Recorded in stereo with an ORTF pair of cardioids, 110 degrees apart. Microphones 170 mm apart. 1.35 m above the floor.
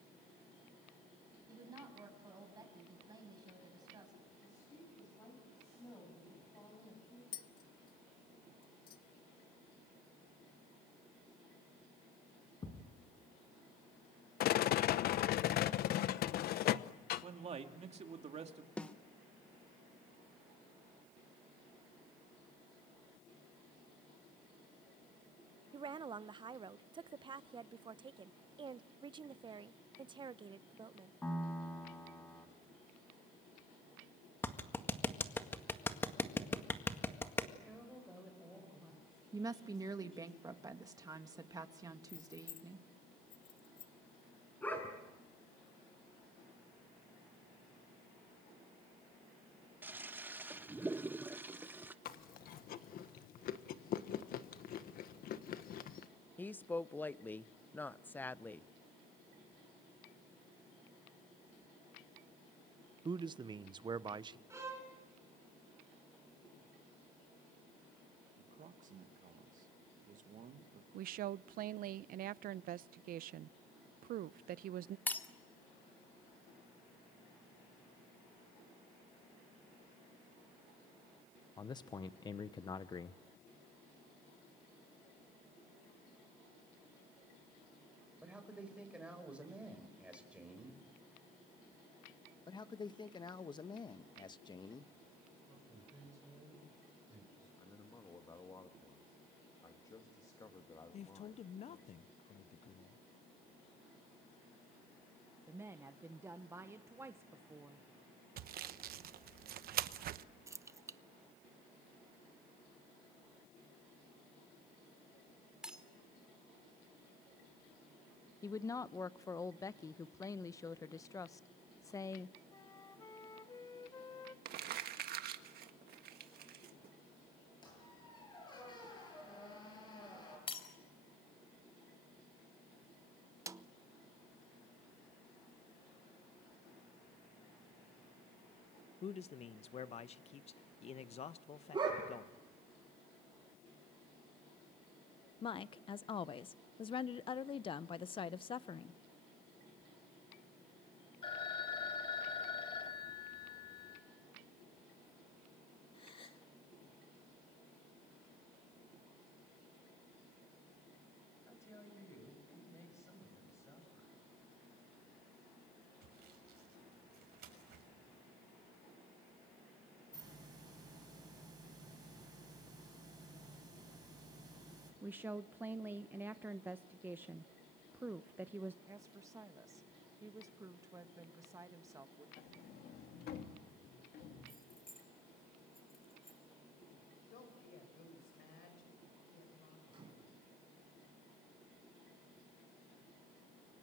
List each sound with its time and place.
1.5 s a woman speaking: 25° right, 9.5 m
4.4 s a woman speaking: 20° left, 10 m
7.3 s tapping: 60° left, 1.3 m
12.6 s a thud: 25° left, 4.5 m
14.4 s a rattle: 65° left, 0.9 m
17.2 s a man speaking: 40° right, 2.5 m
18.8 s a snare drum: 5° left, 1.4 m
25.7 s a woman speaking: 30° right, 0.7 m
31.2 s a piano: 10° left, 3.5 m
34.4 s a clap: 10° left, 1.8 m
37.6 s a woman speaking: straight ahead, 7 m
39.3 s a woman speaking: 20° right, 2 m
42.1 s keys jangling: 60° left, 1.5 m
44.6 s a dog barking: 10° left, 6.5 m
49.8 s a toilet flushing: 10° right, 0.6 m
52.0 s chewing: 65° left, 1.5 m
56.4 s a woman speaking: 10° left, 0.8 m
63.0 s a man speaking: 30° right, 0.9 m
64.5 s a violin: 15° right, 5 m
68.4 s a man speaking: 50° right, 1.8 m
70.9 s a woman speaking: 60° right, 0.6 m
75.1 s breaking glass: 10° left, 1.9 m
81.6 s a man speaking: 25° left, 0.9 m
88.2 s a man speaking: 5° right, 6 m
92.5 s a man speaking: 25° left, 1.3 m
95.5 s a man speaking: 20° right, 7 m
97.6 s a man speaking: 20° left, 1.8 m
100.9 s a man speaking: 40° left, 0.7 m
105.5 s a woman speaking: 15° right, 1.0 m
108.4 s sawing: 65° right, 1.0 m
110.5 s keys jangling: 20° right, 0.7 m
115.6 s breaking glass: 5° right, 3 m
118.4 s a woman speaking: 20° left, 0.7 m
122.5 s a flute: 25° left, 1.8 m
124.5 s crumpling: 70° right, 1.6 m
127.6 s a squeak: 25° left, 10 m
130.5 s breaking glass: 30° left, 4 m
133.5 s a snare drum: 20° right, 0.7 m
139.0 s a man speaking: 40° left, 1.1 m
141.7 s a dog barking: 25° right, 9 m
145.4 s a woman speaking: 30° left, 0.7 m
151.2 s a phone ringing: 30° left, 5 m
155.9 s a gasp: 30° left, 2 m
161.5 s a woman speaking: 15° left, 7 m
166.0 s sawing: 70° right, 6 m
170.1 s a hiss: 25° right, 9.5 m
175.0 s a woman speaking: 15° right, 0.8 m
178.9 s a woman speaking: 20° right, 1.9 m
182.4 s a sliding door: 70° left, 3 m
184.5 s keys jangling: straight ahead, 5.5 m
187.3 s a woman speaking: 65° left, 5.5 m
189.9 s a microwave: 30° right, 8.5 m